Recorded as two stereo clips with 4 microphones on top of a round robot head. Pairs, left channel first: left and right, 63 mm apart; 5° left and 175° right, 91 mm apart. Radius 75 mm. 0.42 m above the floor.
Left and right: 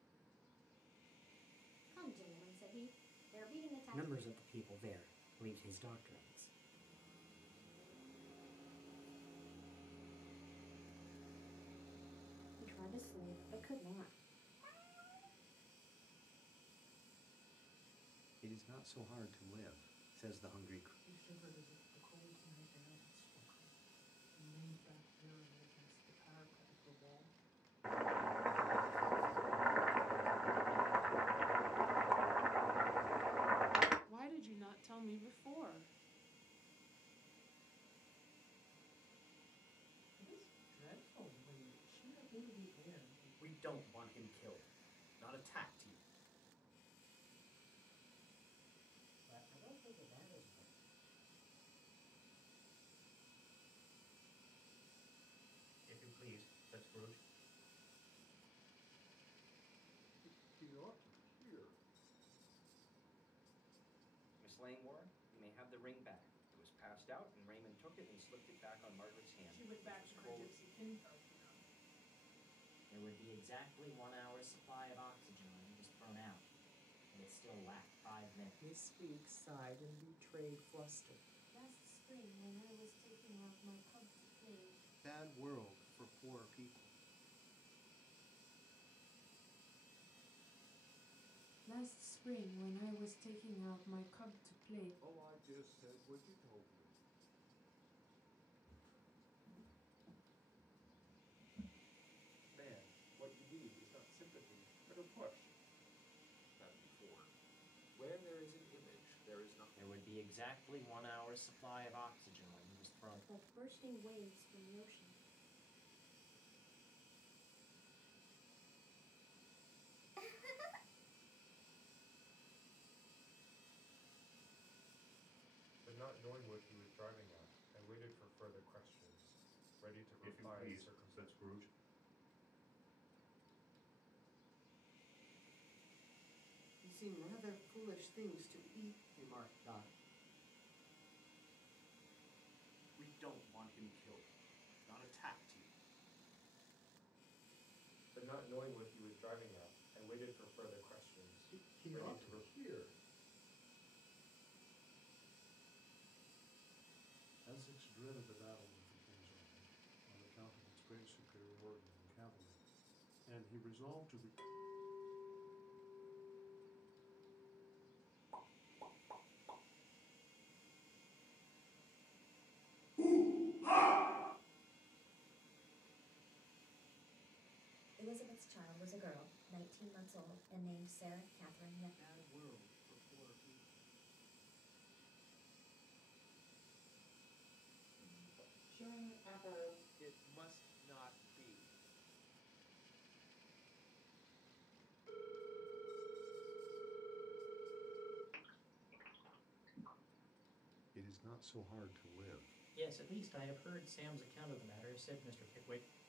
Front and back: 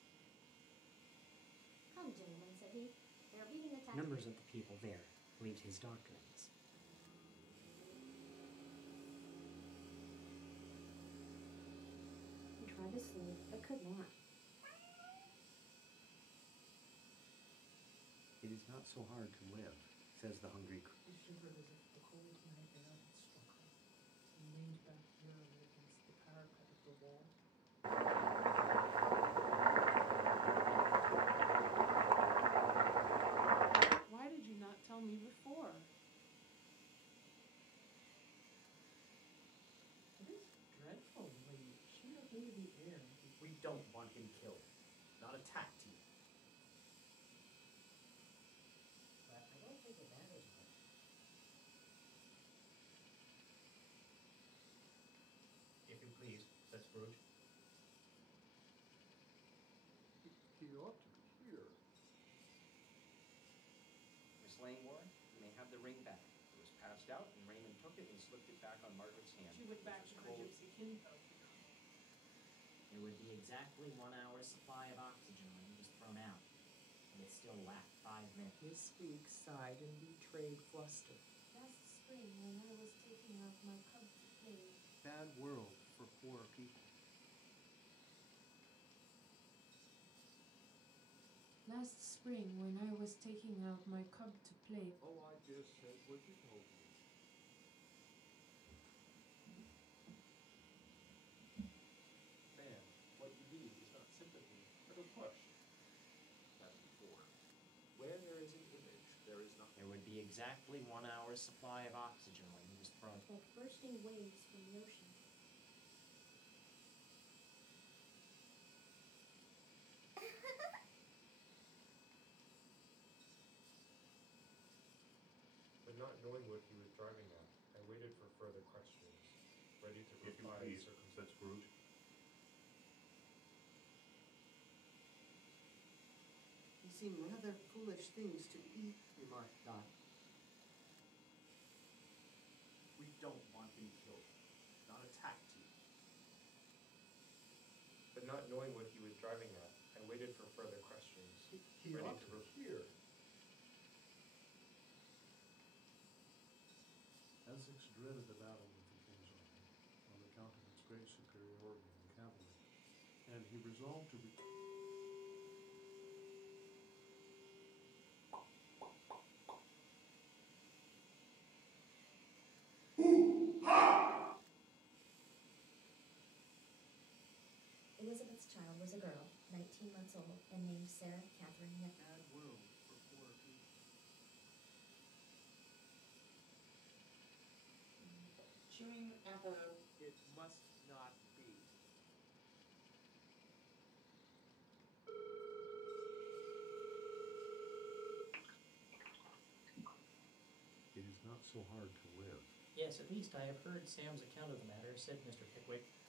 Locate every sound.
1.9 s a woman speaking: 175° right, 1.1 m
3.9 s a man speaking: 105° right, 0.8 m
6.7 s a microwave: 145° right, 3 m
12.6 s a woman speaking: 70° left, 1.0 m
14.6 s a cat meowing: 170° right, 1.5 m
18.4 s a man speaking: 175° right, 0.8 m
21.1 s a woman speaking: 150° right, 2.5 m
27.8 s boiling: 170° right, 0.7 m
34.1 s a woman speaking: 30° right, 0.7 m
40.2 s a woman speaking: 80° left, 1.9 m
43.4 s a man speaking: 50° left, 1.7 m
49.3 s a man speaking: 125° right, 2.0 m
55.9 s a man speaking: 155° right, 2.5 m
60.2 s a man speaking: 125° left, 1.3 m
64.4 s a man speaking: 65° left, 1.4 m
69.5 s a woman speaking: 160° right, 3 m
72.9 s a man speaking: 65° left, 1.4 m
78.6 s a woman speaking: 115° right, 1.1 m
81.5 s a woman speaking: 125° right, 3 m
85.0 s a man speaking: 25° left, 0.8 m
91.7 s a woman speaking: 135° left, 1.9 m
95.0 s a man speaking: 115° right, 1.0 m
98.7 s footsteps: 155° left, 1.1 m; by 101.8 s 130° right, 2.5 m
102.5 s a man speaking: 125° right, 2.5 m
106.6 s a man speaking: 45° left, 1.1 m
109.8 s a man speaking: 65° left, 1.1 m
113.3 s a woman speaking: 130° right, 1.1 m
120.2 s a giggle: 160° left, 1.5 m
125.9 s a man speaking: 175° left, 2 m
130.2 s a man speaking: 150° right, 3 m
136.8 s a man speaking: 140° right, 1.8 m
143.0 s a man speaking: 30° left, 1.6 m
148.2 s a man speaking: 105° left, 1.6 m
151.5 s a man speaking: 100° left, 2.5 m
157.5 s a man speaking: 175° left, 1.3 m
164.4 s a clink: 20° left, 1.2 m
168.3 s a pop: 135° right, 1.7 m
173.0 s a shout: 120° left, 1.2 m
178.0 s a woman speaking: 135° right, 2 m
182.0 s a man speaking: 135° right, 1.5 m
188.0 s chewing: 160° left, 0.6 m
190.0 s a woman speaking: 35° left, 1.1 m
195.1 s a ringtone: 120° left, 1.2 m
198.3 s a gasp: 155° right, 3 m
200.9 s a man speaking: 25° right, 0.8 m
202.8 s a man speaking: 165° left, 1.4 m